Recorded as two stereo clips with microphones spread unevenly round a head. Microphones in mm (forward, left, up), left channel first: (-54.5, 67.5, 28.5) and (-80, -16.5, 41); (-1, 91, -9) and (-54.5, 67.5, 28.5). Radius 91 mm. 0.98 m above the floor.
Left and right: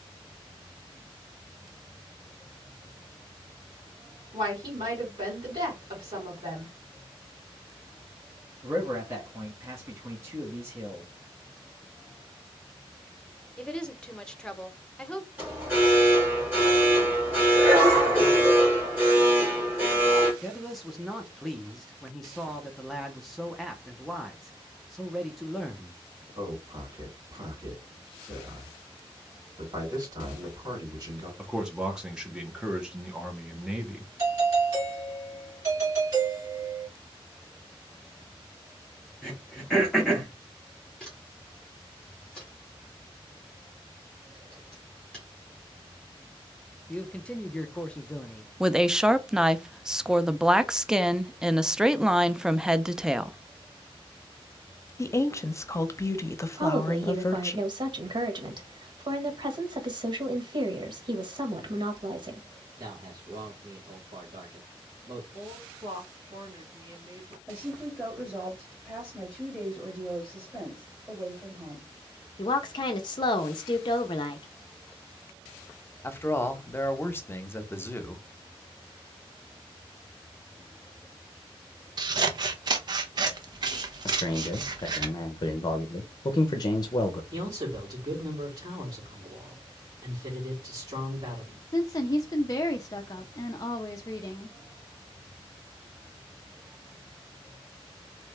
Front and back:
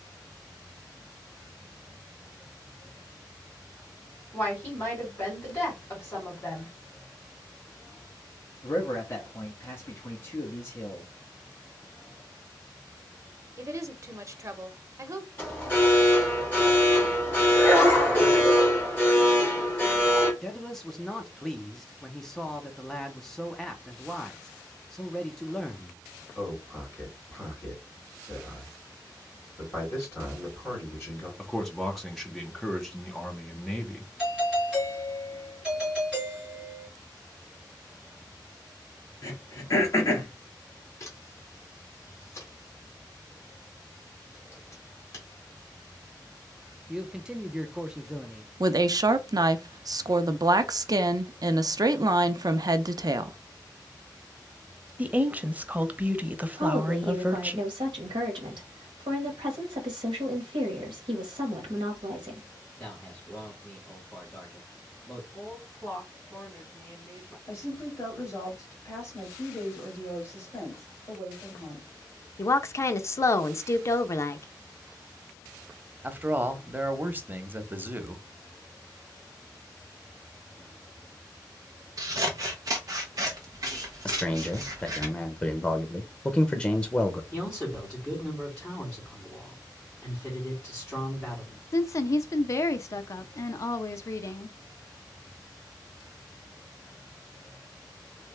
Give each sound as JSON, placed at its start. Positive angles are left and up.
{"t": 4.3, "sound": "a woman speaking", "azimuth_deg": -50, "distance_m": 2.5}
{"t": 8.6, "sound": "a man speaking", "azimuth_deg": -35, "distance_m": 1.0}
{"t": 13.6, "sound": "a woman speaking", "azimuth_deg": 145, "distance_m": 1.0}
{"t": 15.4, "sound": "an alarm", "azimuth_deg": -30, "distance_m": 2.0}
{"t": 20.4, "sound": "a man speaking", "azimuth_deg": -10, "distance_m": 0.8}
{"t": 26.4, "sound": "a man speaking", "azimuth_deg": -45, "distance_m": 3.0}
{"t": 31.4, "sound": "a man speaking", "azimuth_deg": -20, "distance_m": 0.9}
{"t": 34.2, "sound": "a doorbell", "azimuth_deg": -50, "distance_m": 2.0}
{"t": 39.2, "sound": "throat clearing", "azimuth_deg": -15, "distance_m": 1.4}
{"t": 41.0, "sound": "a camera shutter", "azimuth_deg": -10, "distance_m": 1.9}
{"t": 46.9, "sound": "a man speaking", "azimuth_deg": 40, "distance_m": 0.5}
{"t": 48.6, "sound": "a woman speaking", "azimuth_deg": 165, "distance_m": 0.6}
{"t": 55.0, "sound": "a woman speaking", "azimuth_deg": 115, "distance_m": 0.8}
{"t": 56.6, "sound": "a woman speaking", "azimuth_deg": -130, "distance_m": 1.4}
{"t": 62.8, "sound": "a man speaking", "azimuth_deg": -50, "distance_m": 1.9}
{"t": 65.3, "sound": "a woman speaking", "azimuth_deg": -60, "distance_m": 2.5}
{"t": 67.5, "sound": "a woman speaking", "azimuth_deg": -20, "distance_m": 2.0}
{"t": 72.4, "sound": "a woman speaking", "azimuth_deg": 35, "distance_m": 0.6}
{"t": 76.0, "sound": "a man speaking", "azimuth_deg": 135, "distance_m": 0.9}
{"t": 82.0, "sound": "scissors", "azimuth_deg": -90, "distance_m": 0.6}
{"t": 84.0, "sound": "a man speaking", "azimuth_deg": 60, "distance_m": 0.7}
{"t": 87.3, "sound": "a man speaking", "azimuth_deg": -50, "distance_m": 2.5}
{"t": 91.7, "sound": "a woman speaking", "azimuth_deg": 20, "distance_m": 0.5}